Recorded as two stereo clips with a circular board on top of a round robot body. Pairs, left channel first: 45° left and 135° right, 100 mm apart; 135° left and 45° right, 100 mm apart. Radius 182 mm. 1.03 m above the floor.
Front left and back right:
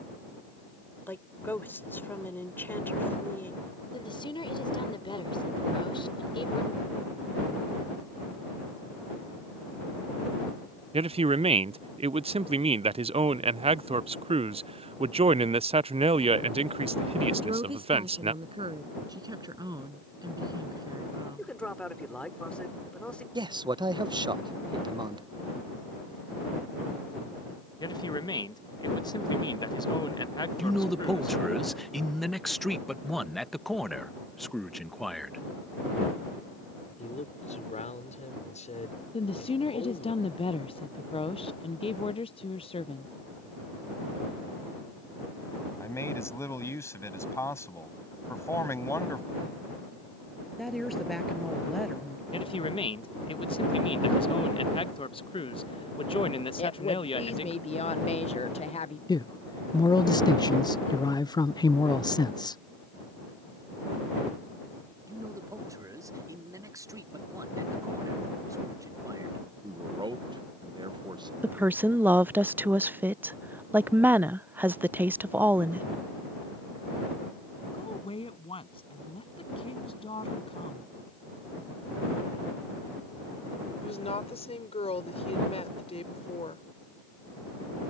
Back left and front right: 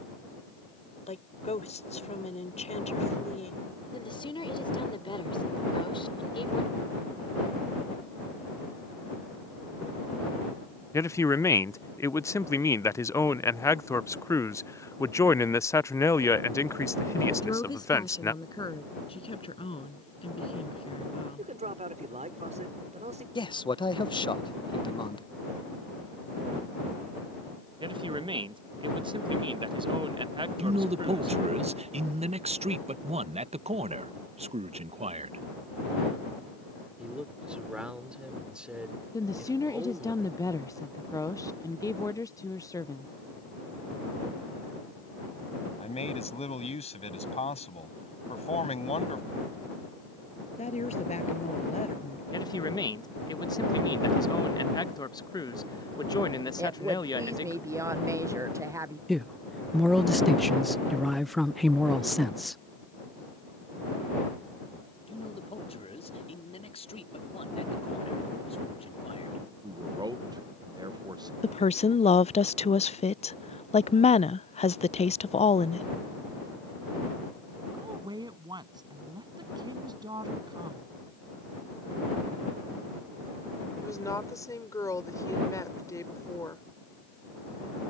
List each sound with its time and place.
1.1 s a woman speaking: 115° left
3.9 s a woman speaking: 90° left
10.9 s a man speaking: 160° right
17.3 s a woman speaking: 170° right
19.1 s a woman speaking: 170° left
21.4 s a man speaking: 35° right
23.4 s a man speaking: straight behind
27.8 s a man speaking: 5° right
30.6 s a man speaking: 45° right
37.0 s a man speaking: 35° left
39.1 s a woman speaking: 75° left
45.8 s a man speaking: 110° left
50.6 s a woman speaking: 135° left
52.3 s a man speaking: 80° left
56.6 s a woman speaking: 20° left
59.1 s a man speaking: 45° left
65.1 s a man speaking: 165° left
69.6 s a man speaking: 90° right
71.4 s a woman speaking: 150° left
77.7 s a woman speaking: 5° left
83.8 s a woman speaking: 75° left